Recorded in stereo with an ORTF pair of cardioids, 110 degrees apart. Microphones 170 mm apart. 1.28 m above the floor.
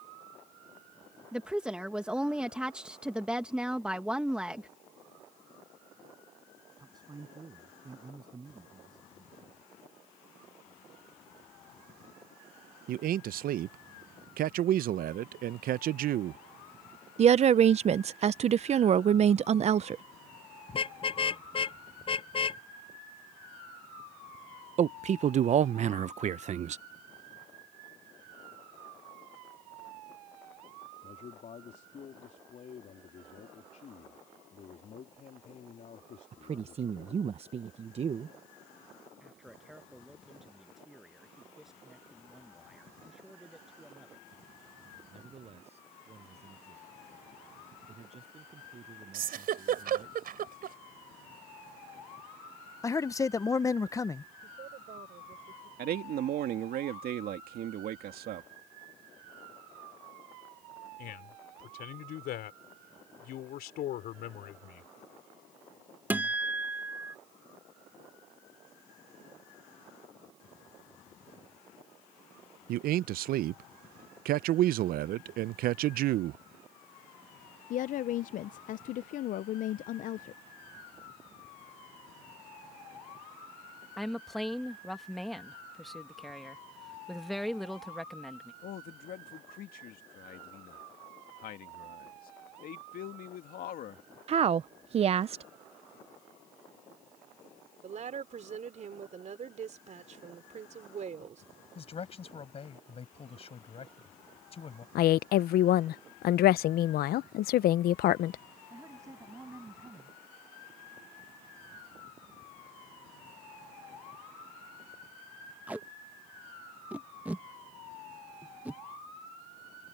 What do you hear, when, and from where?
1.3 s a woman speaking: 5° right
6.8 s a man speaking: 25° right
12.9 s a man speaking: 60° right
17.2 s a woman speaking: 40° right
20.7 s a car horn: 30° left
24.8 s a man speaking: 45° right
31.0 s a man speaking: 45° left
36.3 s a woman speaking: 40° right
39.2 s a man speaking: straight ahead
45.1 s a man speaking: 40° right
49.1 s a giggle: 60° right
52.8 s a man speaking: 20° left
54.4 s a woman speaking: 55° right
55.8 s a man speaking: 65° right
61.0 s a man speaking: 65° left
66.1 s a guitar: 10° right
72.7 s a man speaking: 65° right
77.7 s a woman speaking: 50° left
84.0 s a woman speaking: straight ahead
88.6 s a man speaking: 60° left
94.3 s a woman speaking: 40° right
97.8 s a woman speaking: 45° right
101.8 s a man speaking: 35° left
105.0 s a woman speaking: 65° left
108.7 s a man speaking: 20° right
115.7 s tape being pulled: 10° right